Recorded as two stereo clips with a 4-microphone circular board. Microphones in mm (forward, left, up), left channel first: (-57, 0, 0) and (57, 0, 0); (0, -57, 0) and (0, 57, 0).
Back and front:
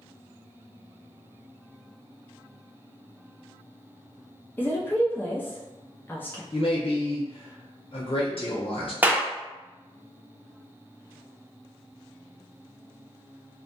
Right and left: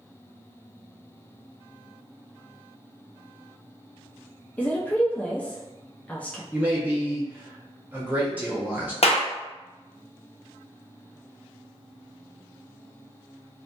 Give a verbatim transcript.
Is it a pretty place? Asked Captain. You may be a great deal wiser.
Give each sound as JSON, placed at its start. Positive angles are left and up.
{"t": 4.6, "sound": "a woman speaking", "azimuth_deg": -145, "distance_m": 0.5}
{"t": 6.5, "sound": "a man speaking", "azimuth_deg": 165, "distance_m": 1.0}
{"t": 9.0, "sound": "a clap", "azimuth_deg": -75, "distance_m": 0.6}